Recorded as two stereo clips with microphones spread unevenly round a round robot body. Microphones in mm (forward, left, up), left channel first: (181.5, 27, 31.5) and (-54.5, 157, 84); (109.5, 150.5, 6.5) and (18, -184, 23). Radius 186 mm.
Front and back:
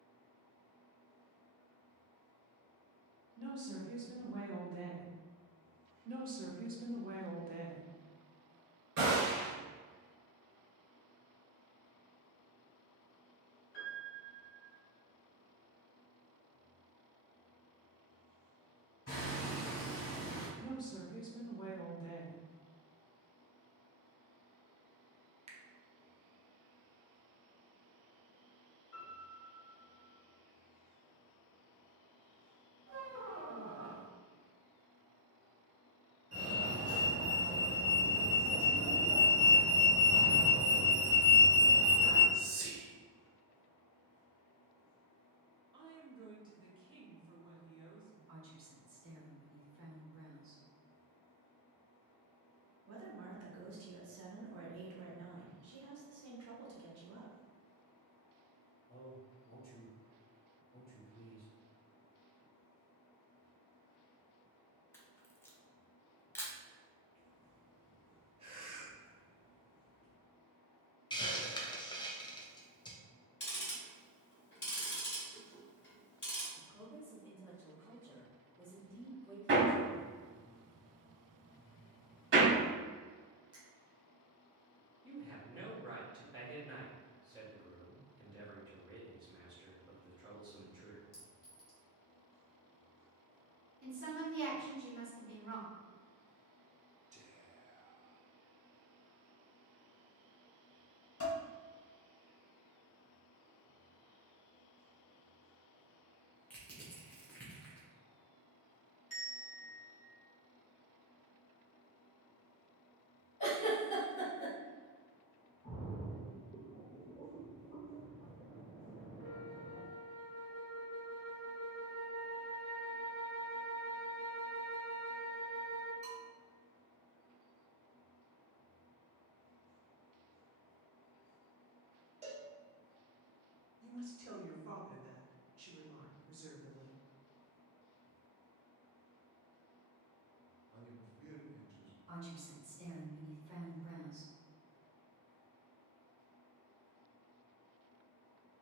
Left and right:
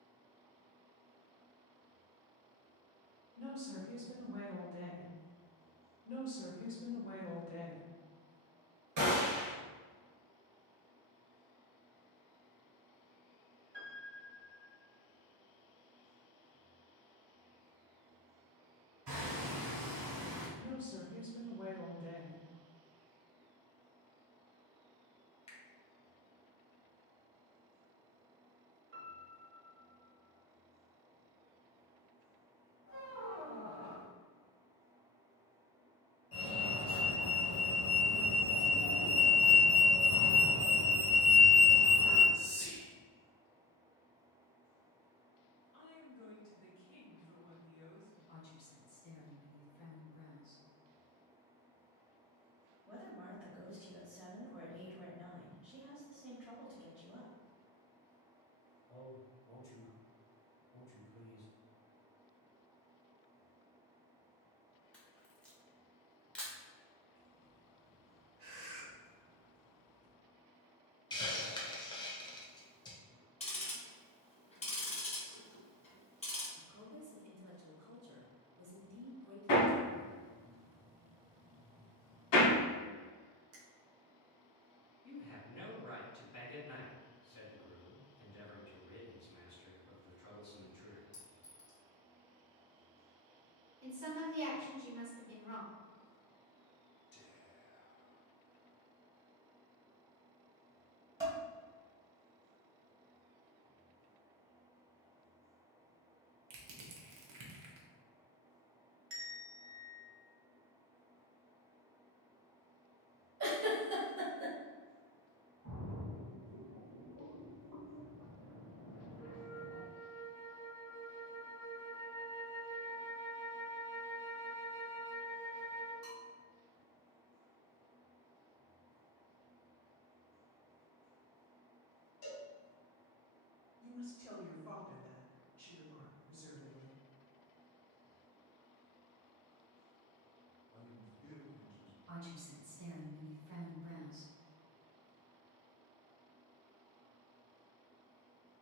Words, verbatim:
No, sir, he's been away all day. No, sir, he's been away all day. No, sir, he's been away all day. Whether Martha goes to you at seven or at eight or at nine, she has the same trouble to get you up. Oh, won't you, won't you please? The progress of intellectual culture was indeed greatly. You have no right to bang at night, said the groom, endeavoring to rid his master of the troublesome intruder. In some of the actions you must have been wrong. You must tell your father that, she remarked reservedly. Archie sat staring beneath frowning brows.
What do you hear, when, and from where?
3.4 s a woman speaking: 110° right, 1.8 m
6.0 s a woman speaking: 105° left, 0.8 m
9.0 s a gunshot: 150° right, 1.1 m
13.7 s a piano: 50° right, 1.5 m
19.1 s hammering: 75° right, 1.6 m
20.6 s a woman speaking: 20° right, 1.0 m
25.5 s a finger snap: 90° left, 0.8 m
28.9 s a piano: 50° right, 0.9 m
32.9 s a squeak: 125° left, 1.3 m
36.3 s a fire alarm: 135° left, 1.9 m
42.3 s whispering: 140° left, 0.8 m
45.7 s a woman speaking: 75° left, 1.7 m
48.3 s a woman speaking: 120° left, 1.4 m
52.9 s a woman speaking: 165° left, 1.1 m
58.9 s a man speaking: straight ahead, 1.9 m
64.9 s a camera shutter: straight ahead, 0.8 m
67.2 s breathing: 135° right, 0.9 m
71.1 s a hiss: 10° left, 0.7 m
73.4 s ticking: 5° left, 1.9 m
76.6 s a woman speaking: 115° right, 1.0 m
79.5 s hammering: 100° left, 1.1 m
83.5 s a finger snap: 130° right, 0.8 m
85.0 s a man speaking: 70° left, 1.9 m
91.1 s a clink: 5° left, 1.5 m
93.8 s a woman speaking: 165° right, 1.3 m
97.1 s whispering: 90° left, 1.0 m
101.2 s dishes clattering: 25° right, 1.4 m
106.5 s crushing: 100° right, 0.7 m
109.1 s a bell: 60° right, 1.2 m
113.4 s a giggle: 75° right, 1.6 m
115.6 s a splash: 60° right, 1.7 m
119.2 s a flute: 95° left, 1.4 m
126.0 s a bell: 80° left, 2.0 m
132.2 s a cowbell: 80° left, 1.8 m
133.8 s a woman speaking: 155° left, 1.2 m
140.7 s a man speaking: 125° left, 1.0 m
142.1 s a woman speaking: 140° right, 1.4 m